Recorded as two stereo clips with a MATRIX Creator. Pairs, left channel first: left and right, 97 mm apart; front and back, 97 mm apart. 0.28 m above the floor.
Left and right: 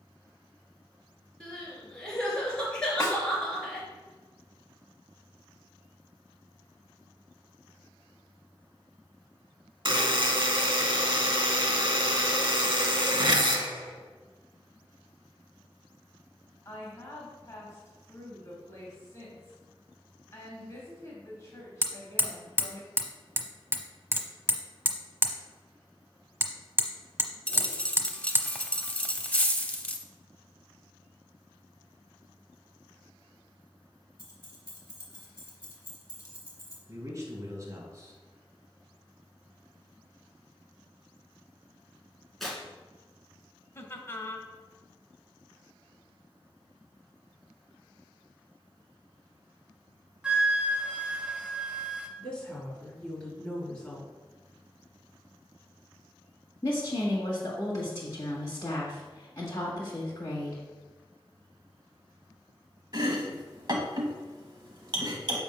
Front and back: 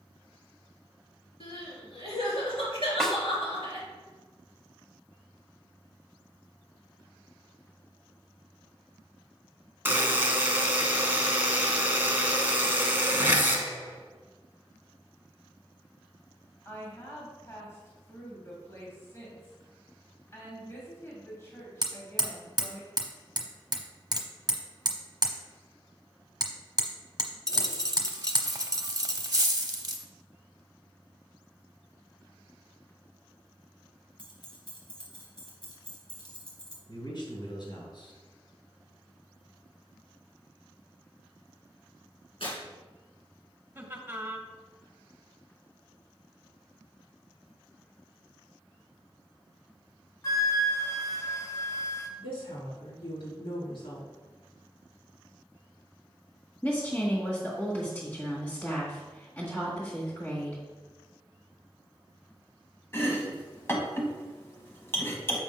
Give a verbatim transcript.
I have passed through the place since, and visited the church again when it... We reached the widow's house. This, however, yielded no result. Miss Channing was the oldest teacher on the staff and taught the fifth grade.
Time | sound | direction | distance
1.4 | crying | 10° left | 2.5 m
3.0 | a snare drum | 80° left | 1.0 m
9.8 | a buzzer | 115° right | 1.1 m
16.6 | a woman speaking | 45° left | 2 m
21.8 | hammering | 145° right | 1.0 m
27.5 | a dropped coin | 155° left | 0.7 m
34.2 | keys jangling | 30° left | 2.5 m
36.9 | a man speaking | 35° right | 2.5 m
42.4 | tearing paper | 5° left | 2.5 m
43.8 | laughter | 120° left | 1.7 m
50.2 | a flute | 20° right | 0.7 m
52.2 | a woman speaking | 10° left | 3 m
56.6 | a woman speaking | 60° left | 1.6 m
62.9 | chopping | 60° right | 1.2 m